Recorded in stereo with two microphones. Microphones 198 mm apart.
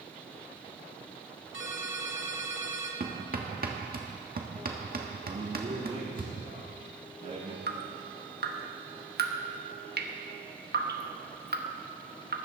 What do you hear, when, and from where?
1.5 s a ringtone: 75° right (ahead or behind), 1.9 m
3.0 s hammering: 50° right (ahead or behind), 1.6 m
5.2 s a man speaking: 40° right (ahead or behind), 7 m
7.7 s dripping: 55° right (ahead or behind), 1.1 m